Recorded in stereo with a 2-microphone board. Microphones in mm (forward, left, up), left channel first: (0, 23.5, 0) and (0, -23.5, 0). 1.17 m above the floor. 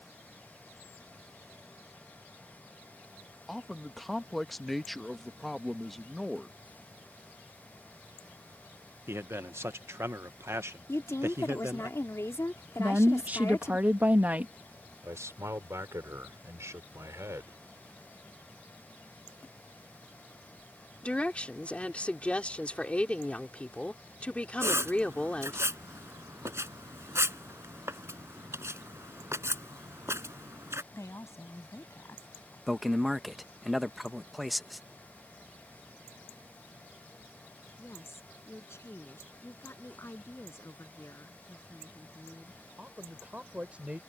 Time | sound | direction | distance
3.5 | a man speaking | 5° left (ahead or behind) | ?
9.1 | a man speaking | 65° right (ahead or behind) | ?
10.9 | a woman speaking | 85° left | ?
12.8 | a woman speaking | 35° right (ahead or behind) | ?
15.0 | a man speaking | 85° right | ?
21.0 | a woman speaking | 25° left (ahead or behind) | ?
24.6 | a squeak | 70° right (ahead or behind) | ?
30.9 | a woman speaking | 80° left | ?
32.7 | a man speaking | centre (ahead or behind) | ?
37.8 | a woman speaking | 65° left (ahead or behind) | ?
42.8 | a man speaking | 25° right (ahead or behind) | ?